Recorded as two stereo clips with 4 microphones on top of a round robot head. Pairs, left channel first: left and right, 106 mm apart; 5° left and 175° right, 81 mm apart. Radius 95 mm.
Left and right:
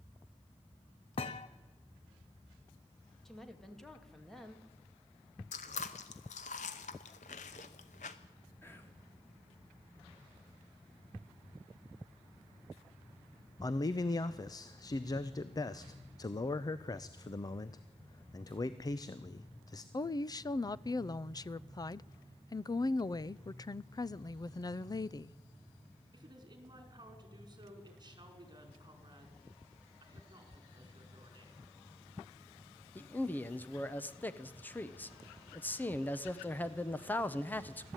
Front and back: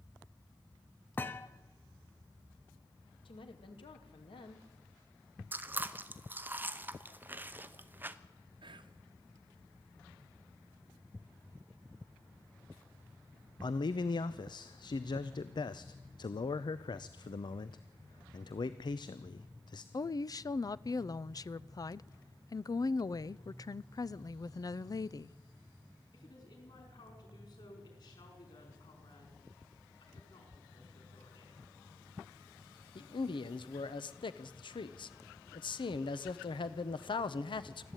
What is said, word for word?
She might have been drunk from them. On leaving the office, she judged it best to lower her crest for the moment and to wait patiently. To oh, you shall not be alone, she replied, and going away, returned presently with another lady. If it is in my power to do so, it shall be done, comrade. The Indians were as thick as the trees. It seemed as if there had been a thousand hatchets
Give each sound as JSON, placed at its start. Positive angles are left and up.
{"t": 1.2, "sound": "a thud", "azimuth_deg": 65, "distance_m": 0.9}
{"t": 3.2, "sound": "a woman speaking", "azimuth_deg": 5, "distance_m": 2.5}
{"t": 5.5, "sound": "chewing", "azimuth_deg": 120, "distance_m": 0.8}
{"t": 8.6, "sound": "whispering", "azimuth_deg": 165, "distance_m": 2.0}
{"t": 13.6, "sound": "a man speaking", "azimuth_deg": 35, "distance_m": 0.7}
{"t": 19.9, "sound": "a woman speaking", "azimuth_deg": 40, "distance_m": 0.7}
{"t": 26.1, "sound": "a woman speaking", "azimuth_deg": -40, "distance_m": 5.0}
{"t": 33.0, "sound": "a man speaking", "azimuth_deg": 15, "distance_m": 0.9}